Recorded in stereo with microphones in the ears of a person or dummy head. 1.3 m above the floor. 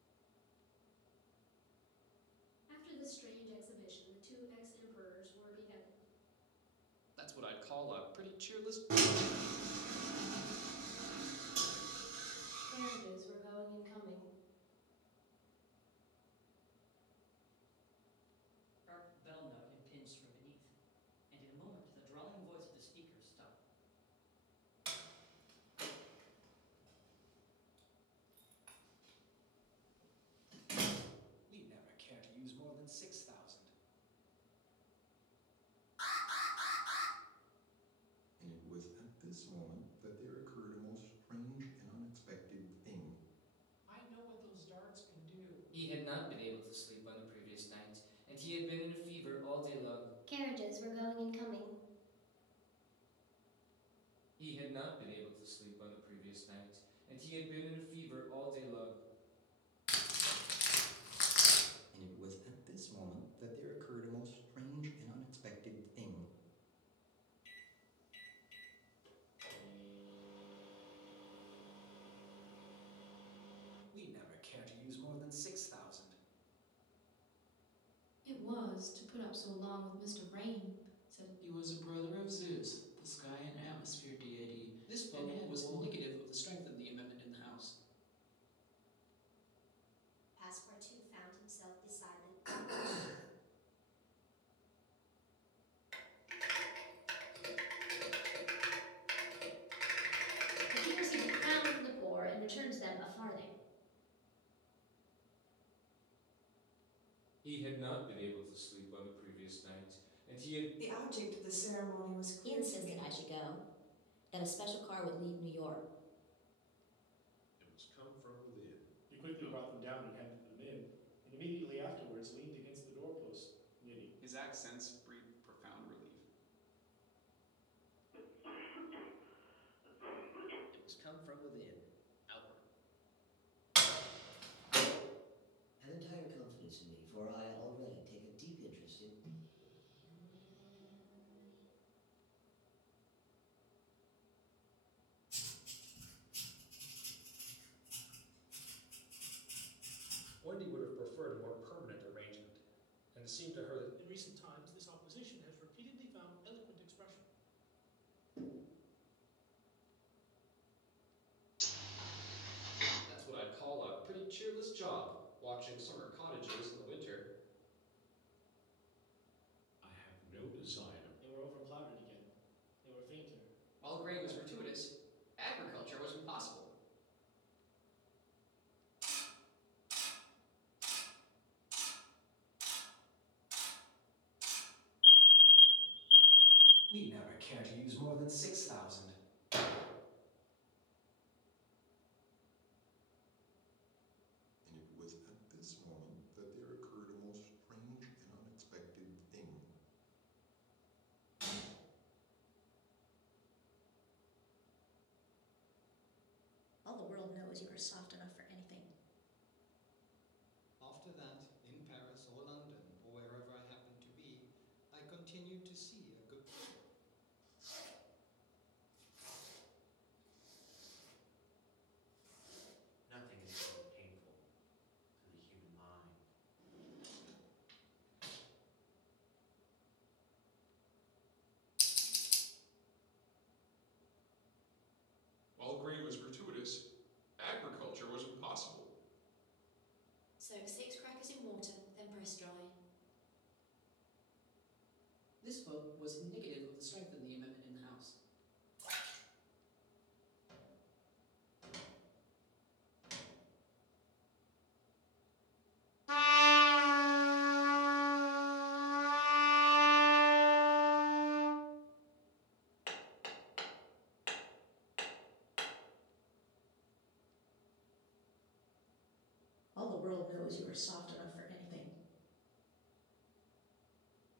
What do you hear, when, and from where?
2.7 s a woman speaking: 70° left (ahead or behind), 1.0 m
7.2 s a man speaking: 75° right (ahead or behind), 0.5 m
8.9 s a drill: 40° right (ahead or behind), 0.7 m
12.7 s a woman speaking: 5° right (ahead or behind), 1.3 m
18.9 s a man speaking: 50° left (ahead or behind), 2.0 m
24.9 s a door slam: 25° right (ahead or behind), 0.9 m
31.5 s a man speaking: 45° right (ahead or behind), 0.8 m
36.0 s an alarm: 70° left (ahead or behind), 1.3 m
38.4 s a man speaking: 45° right (ahead or behind), 0.9 m
43.9 s a woman speaking: 55° left (ahead or behind), 1.4 m
45.7 s a man speaking: 35° left (ahead or behind), 1.1 m
50.3 s a woman speaking: 30° right (ahead or behind), 0.7 m
54.4 s a man speaking: 25° right (ahead or behind), 0.6 m
59.9 s tearing paper: 55° left (ahead or behind), 0.6 m
61.9 s a man speaking: 30° right (ahead or behind), 0.6 m
67.5 s a microwave: 80° left, 0.9 m
73.9 s a man speaking: 75° right (ahead or behind), 0.8 m
78.2 s a woman speaking: 80° left, 1.4 m
81.4 s a woman speaking: 65° left (ahead or behind), 0.9 m
84.9 s a man speaking: 35° left (ahead or behind), 0.9 m
90.4 s a woman speaking: 45° left (ahead or behind), 1.6 m
92.5 s throat clearing: 70° left (ahead or behind), 1.4 m
95.9 s typing on a keyboard: centre (ahead or behind), 0.8 m
100.7 s a woman speaking: 85° left, 1.7 m
107.4 s a man speaking: 25° left (ahead or behind), 1.1 m
110.8 s a woman speaking: 35° left (ahead or behind), 1.8 m
112.4 s a woman speaking: 30° left (ahead or behind), 0.7 m
117.6 s a man speaking: 60° left (ahead or behind), 0.9 m
119.1 s a man speaking: 20° right (ahead or behind), 1.1 m
124.2 s a man speaking: 15° right (ahead or behind), 0.5 m
128.1 s a cough: 30° left (ahead or behind), 1.9 m
130.7 s a man speaking: 45° left (ahead or behind), 0.6 m
133.8 s a door slam: centre (ahead or behind), 1.0 m
135.8 s a man speaking: 75° left (ahead or behind), 1.9 m
139.2 s a microwave: 15° right (ahead or behind), 0.7 m
145.3 s writing: 45° left (ahead or behind), 2.0 m
150.4 s a man speaking: 20° right (ahead or behind), 1.0 m
154.0 s a man speaking: 20° right (ahead or behind), 0.9 m
158.4 s a thud: 15° right (ahead or behind), 1.0 m
161.6 s a zipper: 60° left (ahead or behind), 1.6 m
163.1 s a man speaking: 40° right (ahead or behind), 1.7 m
166.5 s tapping: 35° left (ahead or behind), 1.1 m
169.8 s a man speaking: 50° left (ahead or behind), 0.8 m
171.2 s a man speaking: 30° left (ahead or behind), 1.8 m
173.8 s a man speaking: 5° left (ahead or behind), 1.8 m
179.0 s a camera shutter: 40° right (ahead or behind), 0.7 m
185.0 s a fire alarm: 45° left (ahead or behind), 1.1 m
186.9 s a man speaking: 5° right (ahead or behind), 1.7 m
189.5 s a gunshot: 25° right (ahead or behind), 0.9 m
194.7 s a man speaking: 75° right (ahead or behind), 0.7 m
201.4 s a gunshot: 10° left (ahead or behind), 1.1 m
206.8 s a woman speaking: 50° left (ahead or behind), 0.6 m
210.8 s a man speaking: 35° left (ahead or behind), 0.5 m
216.5 s a zipper: 60° left (ahead or behind), 1.4 m
223.1 s a man speaking: 30° left (ahead or behind), 1.9 m
226.6 s a drawer: 40° right (ahead or behind), 1.2 m
231.8 s scissors: 55° left (ahead or behind), 0.5 m
235.6 s a man speaking: 80° right, 0.7 m
240.4 s a woman speaking: 70° left (ahead or behind), 1.2 m
245.4 s a man speaking: 20° right (ahead or behind), 1.0 m
248.8 s a splash: 30° right (ahead or behind), 1.2 m
250.5 s a cupboard door: centre (ahead or behind), 1.1 m
256.1 s a trumpet: 85° left, 0.6 m
262.9 s hammering: 30° left (ahead or behind), 0.6 m
269.8 s a woman speaking: 65° left (ahead or behind), 0.7 m